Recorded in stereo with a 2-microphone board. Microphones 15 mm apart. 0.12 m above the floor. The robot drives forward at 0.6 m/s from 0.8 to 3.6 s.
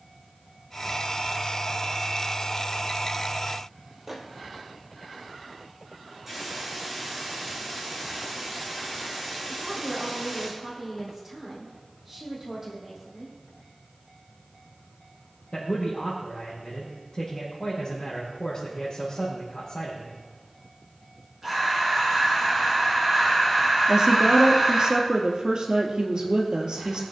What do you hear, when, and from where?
4.1 s a microwave: 20° right (ahead or behind), 2 m
6.3 s a hiss: 20° right (ahead or behind), 5.5 m
9.5 s a woman speaking: 25° right (ahead or behind), 5 m
15.5 s a man speaking: 35° left (ahead or behind), 4.5 m
21.4 s breathing: 25° right (ahead or behind), 6 m
23.9 s a woman speaking: 60° right (ahead or behind), 2 m